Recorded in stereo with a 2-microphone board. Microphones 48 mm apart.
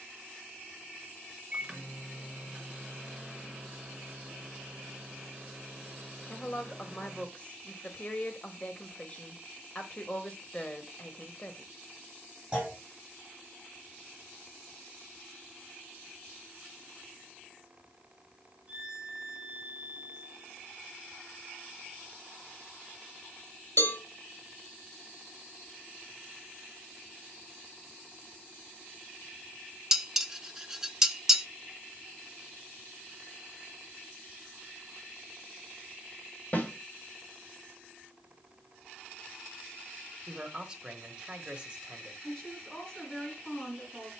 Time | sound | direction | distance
1.5 | a microwave | 25° right (ahead or behind) | 0.8 m
6.3 | a woman speaking | 25° left (ahead or behind) | 1.1 m
12.5 | a clunk | 15° right (ahead or behind) | 4.5 m
18.7 | a violin | 30° right (ahead or behind) | 2.5 m
23.8 | a cowbell | 60° left (ahead or behind) | 1.3 m
29.9 | dishes clattering | 15° right (ahead or behind) | 0.5 m
36.5 | a snare drum | 35° left (ahead or behind) | 1.8 m
40.3 | a man speaking | 25° right (ahead or behind) | 1.2 m
42.2 | a woman speaking | 10° left (ahead or behind) | 3.5 m